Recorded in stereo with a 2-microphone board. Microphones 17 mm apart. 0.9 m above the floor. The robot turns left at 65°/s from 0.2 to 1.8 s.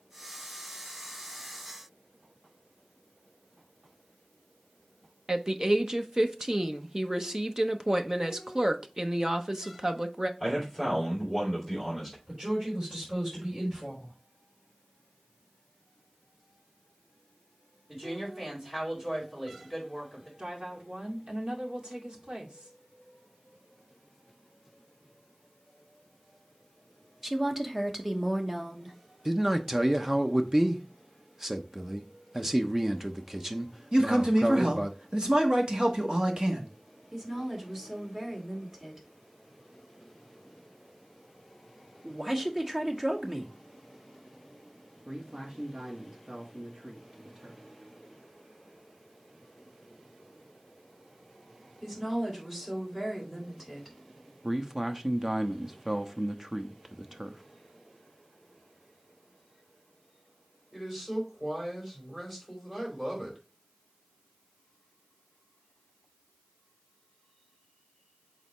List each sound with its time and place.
5.3 s a woman speaking: 40° right (ahead or behind), 0.8 m
10.4 s a man speaking: 15° right (ahead or behind), 3.5 m
12.3 s a woman speaking: 45° right (ahead or behind), 3.5 m
17.9 s a woman speaking: 25° right (ahead or behind), 4.5 m
20.4 s a woman speaking: 80° right, 2.0 m
27.2 s a woman speaking: 15° right (ahead or behind), 1.1 m
29.2 s a man speaking: 25° right (ahead or behind), 0.8 m
33.9 s a man speaking: 65° right (ahead or behind), 1.6 m
37.1 s a woman speaking: 25° right (ahead or behind), 2.5 m
42.0 s a man speaking: 35° right (ahead or behind), 1.6 m
45.0 s a man speaking: 65° right (ahead or behind), 1.9 m
51.8 s a woman speaking: 20° right (ahead or behind), 3.5 m
54.4 s a man speaking: 35° right (ahead or behind), 0.8 m
60.7 s a man speaking: 15° right (ahead or behind), 4.5 m